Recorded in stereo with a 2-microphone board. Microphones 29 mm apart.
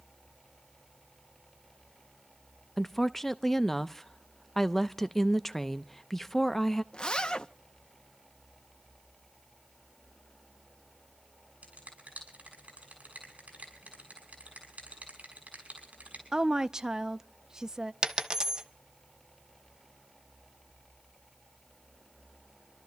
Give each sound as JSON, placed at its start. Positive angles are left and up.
{"t": 2.8, "sound": "a woman speaking", "side_deg": 10, "distance_m": 0.6}
{"t": 6.9, "sound": "a zipper", "side_deg": 35, "distance_m": 0.7}
{"t": 11.6, "sound": "a finger snap", "side_deg": -55, "distance_m": 8.0}
{"t": 16.3, "sound": "a woman speaking", "side_deg": -20, "distance_m": 0.5}
{"t": 18.0, "sound": "a dropped coin", "side_deg": -25, "distance_m": 1.2}